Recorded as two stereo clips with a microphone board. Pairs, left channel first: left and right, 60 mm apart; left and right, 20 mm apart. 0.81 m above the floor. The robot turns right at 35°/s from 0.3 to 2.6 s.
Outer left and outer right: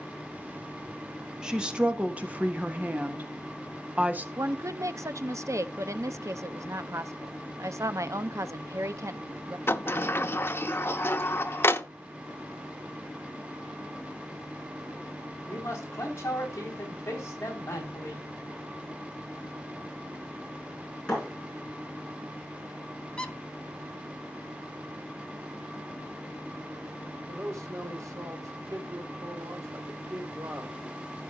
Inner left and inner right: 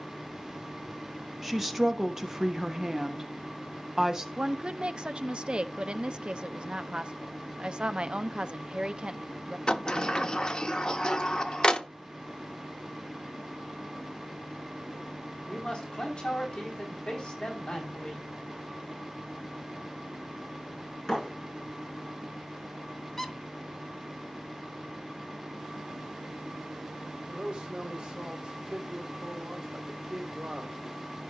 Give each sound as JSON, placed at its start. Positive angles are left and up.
{"t": 1.4, "sound": "a woman speaking", "azimuth_deg": -160, "distance_m": 1.1}
{"t": 4.4, "sound": "a woman speaking", "side_deg": -60, "distance_m": 0.6}
{"t": 9.7, "sound": "a sliding door", "side_deg": 40, "distance_m": 0.7}
{"t": 15.5, "sound": "a man speaking", "side_deg": 45, "distance_m": 4.5}
{"t": 21.1, "sound": "a thud", "side_deg": 15, "distance_m": 7.0}
{"t": 23.2, "sound": "a squeak", "side_deg": 15, "distance_m": 1.0}
{"t": 27.3, "sound": "a man speaking", "side_deg": -65, "distance_m": 2.5}